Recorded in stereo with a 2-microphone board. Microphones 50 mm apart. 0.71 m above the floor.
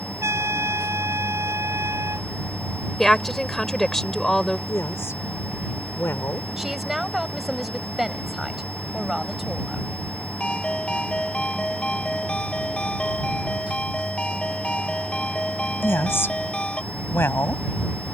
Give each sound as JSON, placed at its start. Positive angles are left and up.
{"t": 0.2, "sound": "a trumpet", "side_deg": -85}
{"t": 3.0, "sound": "a woman speaking", "side_deg": 5}
{"t": 4.7, "sound": "a woman speaking", "side_deg": 70}
{"t": 6.6, "sound": "a woman speaking", "side_deg": -5}
{"t": 10.4, "sound": "a ringtone", "side_deg": 20}
{"t": 15.8, "sound": "a woman speaking", "side_deg": 55}